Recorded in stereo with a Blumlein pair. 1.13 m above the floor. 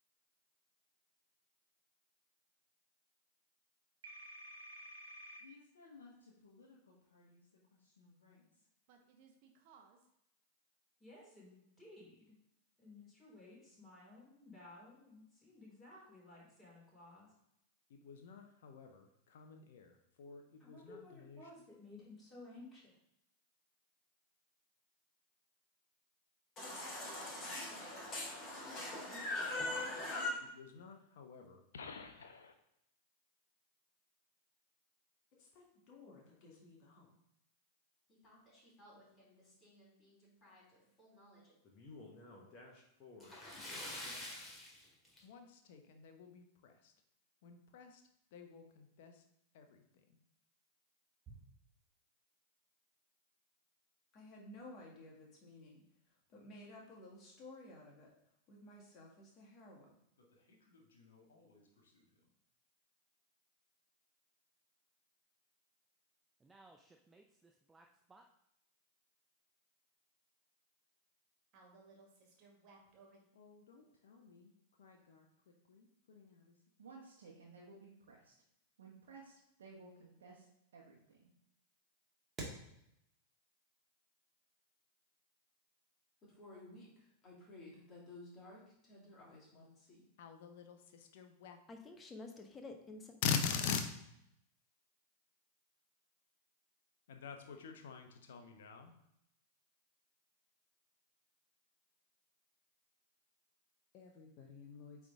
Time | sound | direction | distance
4.0 | a phone ringing | 60° right | 0.7 m
5.4 | a woman speaking | 70° left | 1.1 m
8.9 | a woman speaking | 45° right | 1.1 m
11.0 | a woman speaking | 10° left | 3.5 m
17.9 | a man speaking | 55° left | 0.7 m
20.6 | a woman speaking | 10° left | 3.5 m
26.6 | a baby crying | 25° left | 3.5 m
30.4 | a man speaking | 55° left | 1.0 m
31.7 | a gunshot | 70° left | 0.6 m
35.3 | a woman speaking | 40° left | 3 m
38.1 | a woman speaking | 30° left | 4 m
41.6 | a man speaking | 25° left | 1.5 m
43.2 | a splash | 10° left | 1.7 m
45.2 | a woman speaking | 50° left | 0.9 m
51.3 | a thud | 20° right | 3 m
54.1 | a woman speaking | 30° left | 2 m
60.2 | a man speaking | 65° left | 1.8 m
66.4 | a man speaking | 15° right | 0.5 m
71.5 | a woman speaking | 40° right | 2 m
73.3 | a woman speaking | 60° left | 0.8 m
76.8 | a woman speaking | 60° right | 1.2 m
82.4 | hammering | 20° right | 1.7 m
86.2 | a woman speaking | 25° left | 3 m
90.2 | a woman speaking | 55° left | 0.8 m
91.7 | a woman speaking | 20° left | 1.0 m
93.2 | a drill | 45° left | 0.6 m
97.1 | a man speaking | 60° left | 0.9 m
103.9 | a woman speaking | 40° left | 0.8 m